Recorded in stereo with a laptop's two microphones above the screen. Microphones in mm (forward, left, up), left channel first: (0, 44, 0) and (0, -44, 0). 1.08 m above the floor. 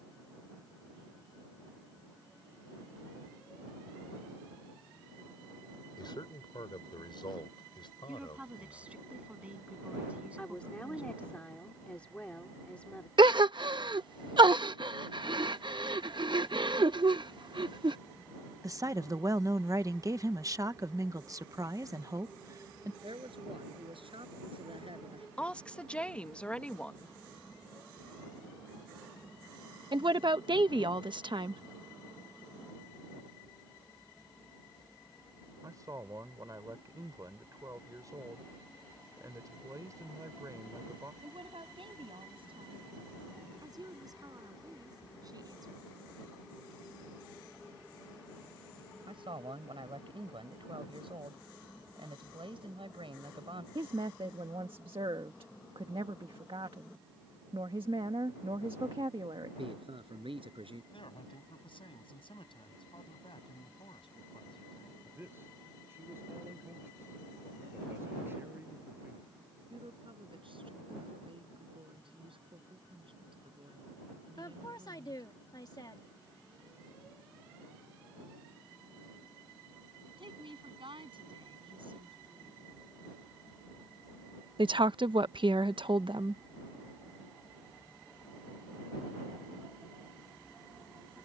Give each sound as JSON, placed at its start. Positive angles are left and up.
{"t": 6.0, "sound": "a man speaking", "side_deg": 60}
{"t": 8.1, "sound": "a woman speaking", "side_deg": -15}
{"t": 10.4, "sound": "a woman speaking", "side_deg": 15}
{"t": 13.2, "sound": "a gasp", "side_deg": -60}
{"t": 18.6, "sound": "a woman speaking", "side_deg": -40}
{"t": 23.0, "sound": "a man speaking", "side_deg": -85}
{"t": 25.4, "sound": "a woman speaking", "side_deg": 10}
{"t": 29.9, "sound": "a woman speaking", "side_deg": -65}
{"t": 35.6, "sound": "a man speaking", "side_deg": -40}
{"t": 41.2, "sound": "a woman speaking", "side_deg": -85}
{"t": 43.6, "sound": "a woman speaking", "side_deg": -45}
{"t": 49.1, "sound": "a man speaking", "side_deg": -85}
{"t": 53.8, "sound": "a woman speaking", "side_deg": -80}
{"t": 59.6, "sound": "a man speaking", "side_deg": -90}
{"t": 60.9, "sound": "a man speaking", "side_deg": 80}
{"t": 65.0, "sound": "a man speaking", "side_deg": -25}
{"t": 69.7, "sound": "a woman speaking", "side_deg": -80}
{"t": 74.4, "sound": "a woman speaking", "side_deg": 50}
{"t": 80.2, "sound": "a woman speaking", "side_deg": -70}
{"t": 84.6, "sound": "a woman speaking", "side_deg": -70}